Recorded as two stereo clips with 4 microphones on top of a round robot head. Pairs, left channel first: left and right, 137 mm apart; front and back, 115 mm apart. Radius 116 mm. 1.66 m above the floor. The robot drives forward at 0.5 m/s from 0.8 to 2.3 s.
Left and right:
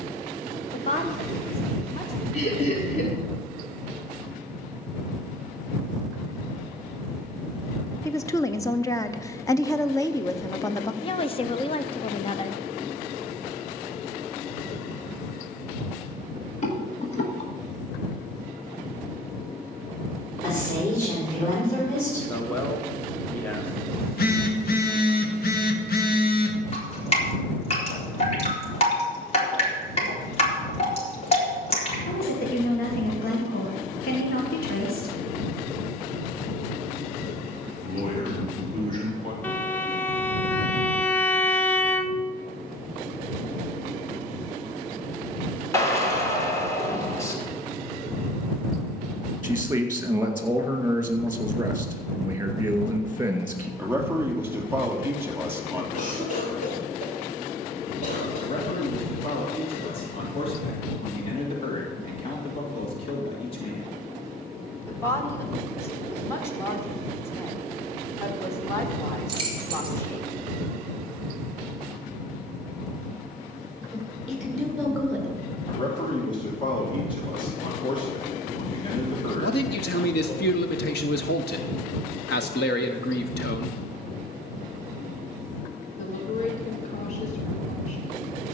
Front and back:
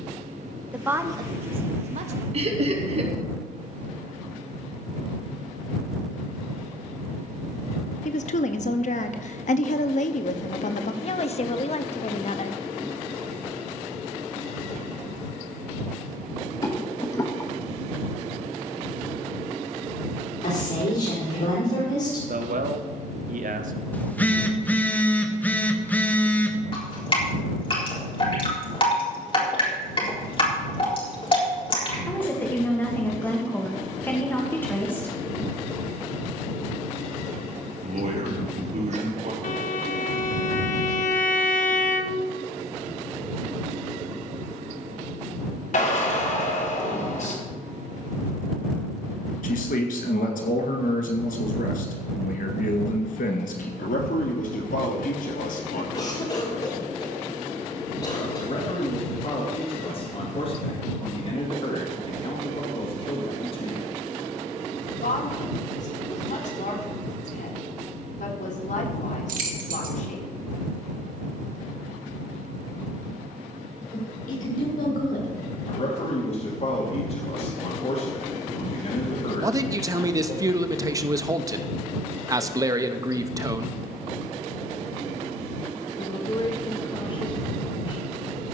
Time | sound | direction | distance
0.7 | a woman speaking | 110° left | 0.5 m
2.3 | laughter | 145° left | 3 m
8.1 | a woman speaking | 20° left | 0.8 m
11.0 | a woman speaking | 35° left | 0.9 m
16.6 | a rattle | 60° left | 1.3 m
20.4 | a woman speaking | 20° left | 4.5 m
22.3 | a man speaking | 170° left | 0.8 m
23.9 | a phone buzzing | 80° left | 1.3 m
26.7 | dripping | 45° left | 4 m
32.1 | a woman speaking | 75° left | 1.9 m
37.8 | a man speaking | 155° left | 3 m
39.4 | a violin | 15° left | 0.9 m
45.7 | a drill | 20° left | 2.5 m
49.4 | a man speaking | 15° right | 2 m
53.8 | a man speaking | 10° right | 3 m
55.9 | a cough | 45° left | 4.5 m
58.4 | a man speaking | 40° left | 2 m
64.9 | a woman speaking | 20° left | 2.5 m
69.3 | keys jangling | 160° right | 0.8 m
73.9 | a woman speaking | straight ahead | 7 m
75.7 | a man speaking | 35° left | 2 m
79.4 | a man speaking | 120° left | 0.7 m
86.0 | a woman speaking | 50° left | 1.8 m